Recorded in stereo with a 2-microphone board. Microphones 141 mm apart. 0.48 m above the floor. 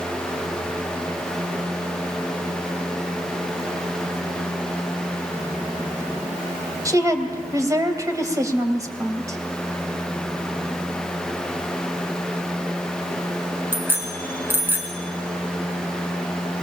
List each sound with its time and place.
6.8 s a woman speaking: 25° right (ahead or behind), 3 m
13.7 s a bicycle bell: 15° right (ahead or behind), 4 m